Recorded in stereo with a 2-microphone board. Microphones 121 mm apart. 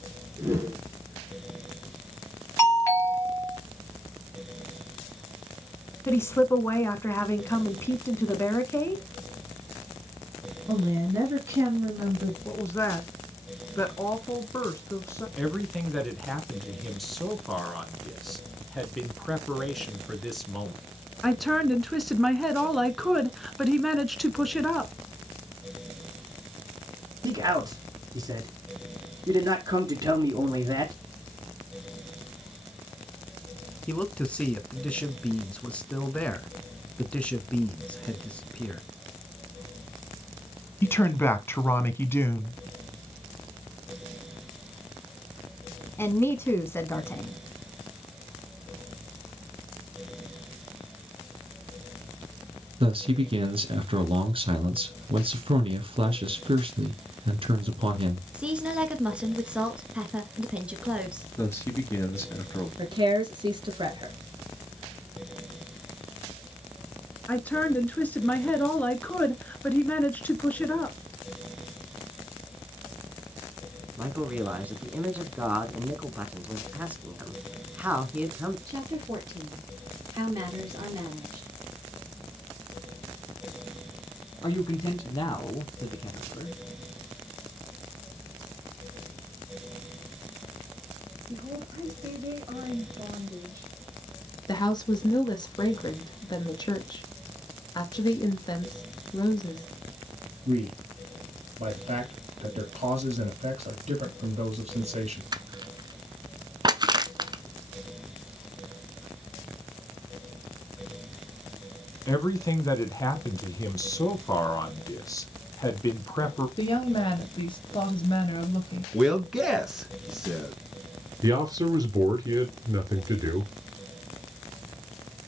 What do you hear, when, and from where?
0.4 s a whoosh: 20° right (ahead or behind), 1.7 m
2.6 s a doorbell: 20° left (ahead or behind), 2.5 m
6.1 s a woman speaking: 20° left (ahead or behind), 1.5 m
10.7 s a woman speaking: 25° right (ahead or behind), 3.5 m
12.4 s a woman speaking: 20° left (ahead or behind), 1.9 m
15.4 s a man speaking: centre (ahead or behind), 1.9 m
21.2 s a woman speaking: centre (ahead or behind), 1.4 m
27.2 s a man speaking: 30° right (ahead or behind), 2.5 m
33.9 s a man speaking: 10° left (ahead or behind), 1.4 m
40.8 s a man speaking: 20° left (ahead or behind), 1.0 m
46.0 s a woman speaking: 20° left (ahead or behind), 1.2 m
52.8 s a man speaking: 50° right (ahead or behind), 1.9 m
58.3 s a woman speaking: 10° right (ahead or behind), 1.7 m
61.4 s a man speaking: 20° left (ahead or behind), 2.5 m
62.8 s a woman speaking: 40° right (ahead or behind), 2.5 m
67.3 s a woman speaking: 15° left (ahead or behind), 1.6 m
74.0 s a man speaking: 15° right (ahead or behind), 1.6 m
78.7 s a woman speaking: 30° right (ahead or behind), 3 m
84.4 s a man speaking: 30° left (ahead or behind), 1.6 m
91.3 s a woman speaking: 30° right (ahead or behind), 3.5 m
94.5 s a woman speaking: 35° left (ahead or behind), 1.9 m
100.5 s a man speaking: 60° right (ahead or behind), 3.5 m
105.3 s crushing: 35° right (ahead or behind), 0.6 m
112.1 s a man speaking: 30° left (ahead or behind), 1.5 m
116.6 s a woman speaking: 40° left (ahead or behind), 2 m
118.9 s a man speaking: 5° right (ahead or behind), 2 m
121.2 s a man speaking: 35° right (ahead or behind), 2.5 m